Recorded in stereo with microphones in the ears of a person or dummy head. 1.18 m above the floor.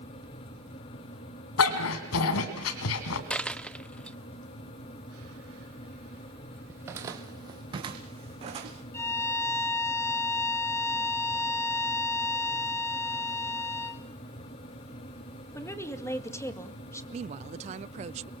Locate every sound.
1.6 s a dog barking: 70° left (ahead or behind), 2.5 m
3.3 s a dropped coin: 5° left (ahead or behind), 0.7 m
6.7 s footsteps: 10° right (ahead or behind), 1.5 m; by 8.8 s 35° right (ahead or behind), 3 m
8.9 s a violin: 10° left (ahead or behind), 1.0 m
15.6 s a woman speaking: 10° left (ahead or behind), 2 m
17.1 s a woman speaking: 35° right (ahead or behind), 0.5 m